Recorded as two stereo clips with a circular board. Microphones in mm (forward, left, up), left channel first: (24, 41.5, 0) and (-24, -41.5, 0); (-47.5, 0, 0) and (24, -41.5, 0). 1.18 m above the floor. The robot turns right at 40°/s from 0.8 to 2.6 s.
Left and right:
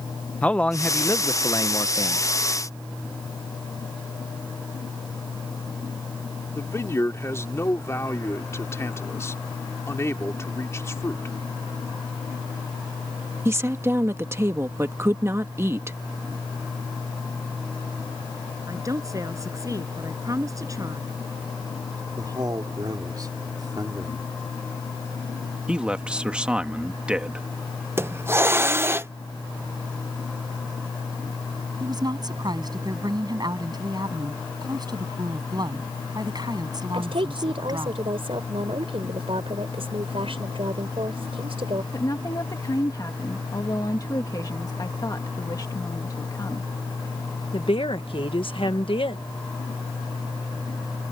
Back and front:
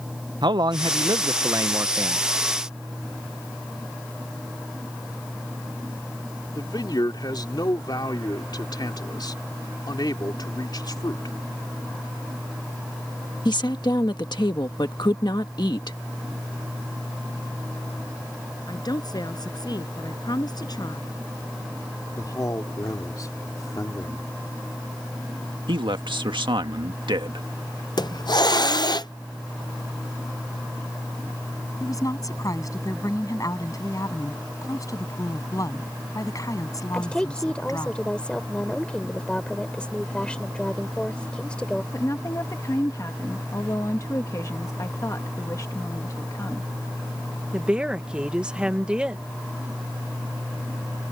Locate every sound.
0.4 s a man speaking: 15° right; by 2.2 s 40° left
6.5 s a man speaking: 120° left
13.4 s a woman speaking: 175° left
18.7 s a woman speaking: 175° right
22.2 s a man speaking: 165° right
25.7 s a man speaking: 45° right
28.0 s a hiss: 175° left
31.8 s a woman speaking: 165° right
36.9 s a woman speaking: 130° right
41.9 s a woman speaking: 105° left
47.5 s a woman speaking: 45° left